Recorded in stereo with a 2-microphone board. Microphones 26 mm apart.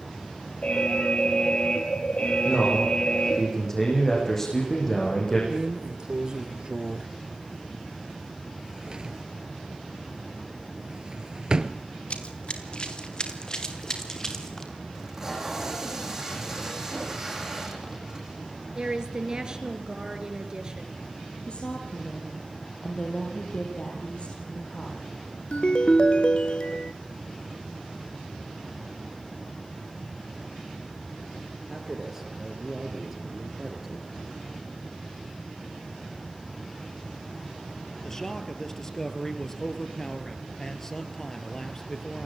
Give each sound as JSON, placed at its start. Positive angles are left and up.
{"t": 0.6, "sound": "an alarm", "side_deg": 55, "distance_m": 2.5}
{"t": 2.5, "sound": "a man speaking", "side_deg": 20, "distance_m": 6.5}
{"t": 5.5, "sound": "a drawer", "side_deg": -35, "distance_m": 0.8}
{"t": 12.1, "sound": "running footsteps", "side_deg": 50, "distance_m": 3.5}
{"t": 14.9, "sound": "tape being pulled", "side_deg": -15, "distance_m": 7.0}
{"t": 18.8, "sound": "a woman speaking", "side_deg": -30, "distance_m": 2.5}
{"t": 21.5, "sound": "a woman speaking", "side_deg": 50, "distance_m": 4.0}
{"t": 25.5, "sound": "a ringtone", "side_deg": 45, "distance_m": 0.6}
{"t": 31.7, "sound": "a man speaking", "side_deg": -15, "distance_m": 2.5}
{"t": 38.0, "sound": "a man speaking", "side_deg": 20, "distance_m": 2.0}